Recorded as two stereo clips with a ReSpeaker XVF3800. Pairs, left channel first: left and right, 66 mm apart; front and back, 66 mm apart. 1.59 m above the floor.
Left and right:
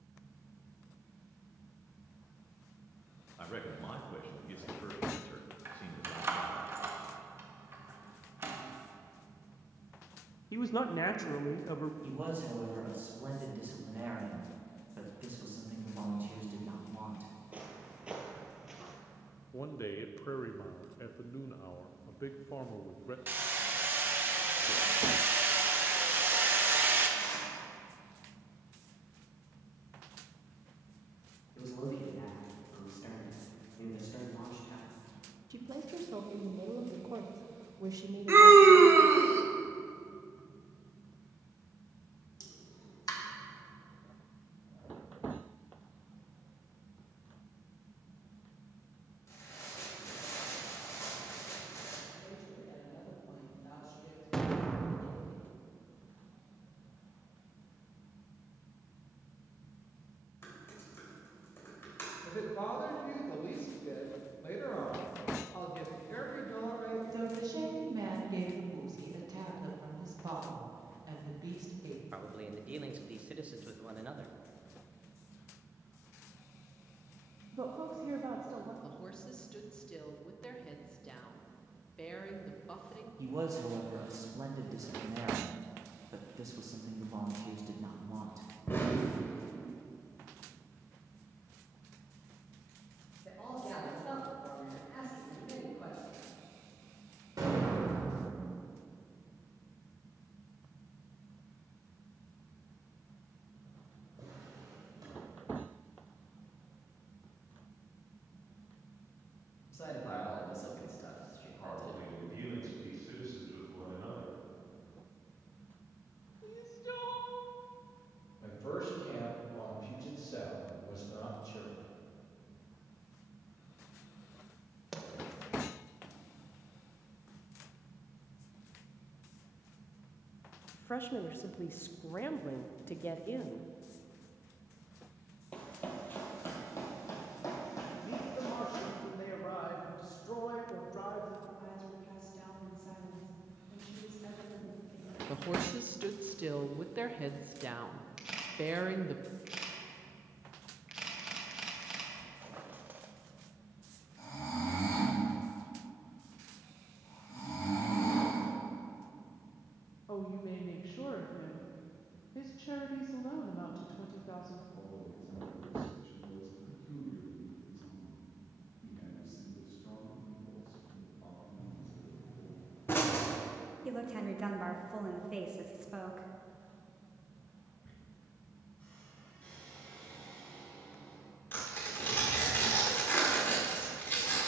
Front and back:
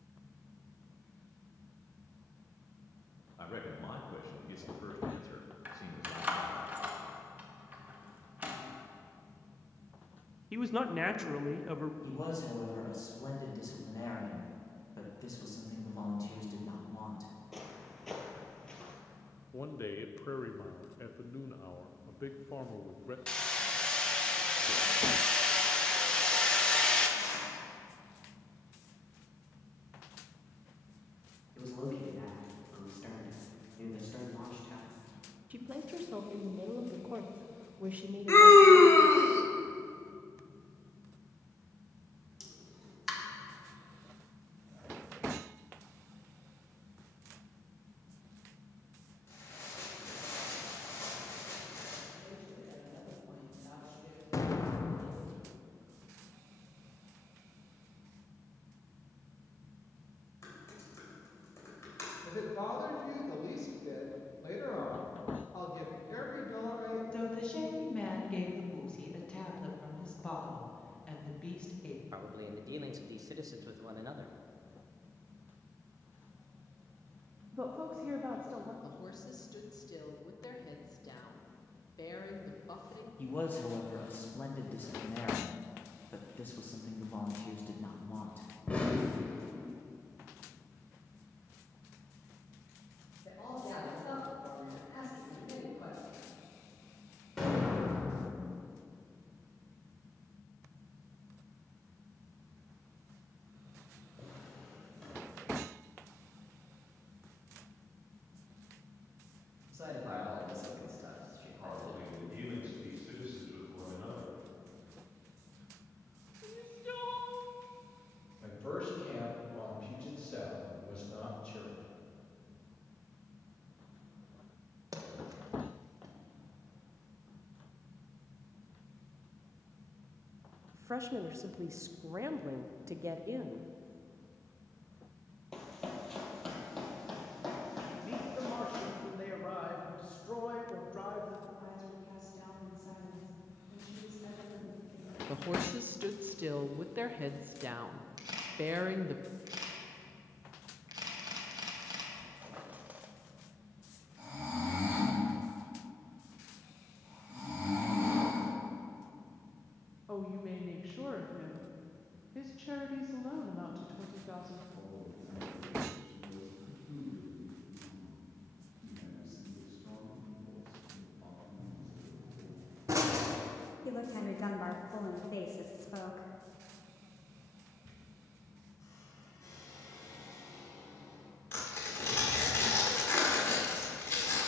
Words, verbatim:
I reckon my question gets the first answer, seeing as I saw it. He was not naturally a... He was, however, a splendid disciplinarian, but this was something the volunteers did not want. One day at Prairie Mound, at the noon hour, a big farmer with Brett... It was located at, where we started, near the stern watchtower. She placed herself in the middle of the court, where she made a... If it bothers you the least bit, later on, I'll give every dollar I... So the shaving man gave the Boosie a tablet from his bottle, and the beast ate... Probably in the dealings of these citizens with one another. But folks hereabouts don't want... The horses stood still with their heads down, bearing the buffeting... He was, however, a splendid disciplinarian, but this was something the volunteers did not want. They all gathered about the farmer and asked him many questions. Excited by all this open stuff, she probably in the dealings of these citizens with one another. And first camp on Puget Sound was not chirped. Freshmen are simply scrambling to get in. Meet the Martians when they arrive and destroy or drive them. Her eyes were cast down in silence, and she was ever looking. The horses stood still with their heads down, bearing the... Oh, you may make sure of him. His charities alone amount to twenty thousand. All example of such was peculiarly his own. He had received a strong impulse from the opulence of the poor. He looked Henry Dunbar full in the face as he spoke.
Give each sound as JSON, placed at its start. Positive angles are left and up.
{"t": 3.4, "sound": "a man speaking", "azimuth_deg": 25, "distance_m": 0.9}
{"t": 5.7, "sound": "keys jangling", "azimuth_deg": -120, "distance_m": 1.2}
{"t": 10.5, "sound": "a man speaking", "azimuth_deg": 100, "distance_m": 0.6}
{"t": 12.0, "sound": "a man speaking", "azimuth_deg": -30, "distance_m": 1.9}
{"t": 17.5, "sound": "footsteps", "azimuth_deg": -95, "distance_m": 1.7}
{"t": 19.5, "sound": "a man speaking", "azimuth_deg": 45, "distance_m": 0.6}
{"t": 23.3, "sound": "hammering", "azimuth_deg": -65, "distance_m": 1.0}
{"t": 27.2, "sound": "a dropped coin", "azimuth_deg": 35, "distance_m": 3.5}
{"t": 31.6, "sound": "a man speaking", "azimuth_deg": 70, "distance_m": 2.5}
{"t": 35.5, "sound": "a woman speaking", "azimuth_deg": -110, "distance_m": 0.9}
{"t": 38.3, "sound": "a scream", "azimuth_deg": -45, "distance_m": 1.3}
{"t": 42.4, "sound": "a pop", "azimuth_deg": 95, "distance_m": 1.4}
{"t": 49.3, "sound": "tearing paper", "azimuth_deg": 50, "distance_m": 2.5}
{"t": 52.1, "sound": "a woman speaking", "azimuth_deg": 60, "distance_m": 4.0}
{"t": 54.3, "sound": "an explosion", "azimuth_deg": 10, "distance_m": 0.6}
{"t": 60.4, "sound": "typing on a keyboard", "azimuth_deg": 40, "distance_m": 3.0}
{"t": 62.2, "sound": "a woman speaking", "azimuth_deg": 35, "distance_m": 1.9}
{"t": 67.1, "sound": "a woman speaking", "azimuth_deg": -75, "distance_m": 1.9}
{"t": 72.1, "sound": "a man speaking", "azimuth_deg": -155, "distance_m": 0.8}
{"t": 77.5, "sound": "a woman speaking", "azimuth_deg": -115, "distance_m": 0.9}
{"t": 78.8, "sound": "a woman speaking", "azimuth_deg": 15, "distance_m": 1.1}
{"t": 83.2, "sound": "a man speaking", "azimuth_deg": -60, "distance_m": 0.9}
{"t": 88.7, "sound": "an explosion", "azimuth_deg": 60, "distance_m": 1.6}
{"t": 93.2, "sound": "a man speaking", "azimuth_deg": 20, "distance_m": 3.0}
{"t": 97.4, "sound": "an explosion", "azimuth_deg": -85, "distance_m": 3.5}
{"t": 104.2, "sound": "a drawer", "azimuth_deg": -85, "distance_m": 4.0}
{"t": 109.7, "sound": "a man speaking", "azimuth_deg": 135, "distance_m": 2.5}
{"t": 111.6, "sound": "a man speaking", "azimuth_deg": -110, "distance_m": 3.5}
{"t": 116.4, "sound": "crying", "azimuth_deg": 65, "distance_m": 0.8}
{"t": 118.4, "sound": "a man speaking", "azimuth_deg": 75, "distance_m": 3.5}
{"t": 124.9, "sound": "a splash", "azimuth_deg": 180, "distance_m": 1.1}
{"t": 130.7, "sound": "a woman speaking", "azimuth_deg": 145, "distance_m": 0.6}
{"t": 135.5, "sound": "running footsteps", "azimuth_deg": 65, "distance_m": 1.6}
{"t": 138.0, "sound": "a man speaking", "azimuth_deg": 70, "distance_m": 1.0}
{"t": 141.4, "sound": "a woman speaking", "azimuth_deg": 15, "distance_m": 3.0}
{"t": 145.3, "sound": "a woman speaking", "azimuth_deg": -135, "distance_m": 0.5}
{"t": 148.2, "sound": "a camera shutter", "azimuth_deg": -170, "distance_m": 1.3}
{"t": 152.2, "sound": "a squeak", "azimuth_deg": -130, "distance_m": 0.6}
{"t": 154.2, "sound": "snoring", "azimuth_deg": 115, "distance_m": 4.0}
{"t": 160.1, "sound": "a woman speaking", "azimuth_deg": 90, "distance_m": 0.7}
{"t": 164.7, "sound": "a man speaking", "azimuth_deg": 70, "distance_m": 2.5}
{"t": 171.6, "sound": "a pop", "azimuth_deg": 145, "distance_m": 1.1}
{"t": 173.8, "sound": "a woman speaking", "azimuth_deg": -10, "distance_m": 0.9}
{"t": 177.8, "sound": "a squeak", "azimuth_deg": 25, "distance_m": 2.5}
{"t": 181.5, "sound": "tearing paper", "azimuth_deg": 40, "distance_m": 1.8}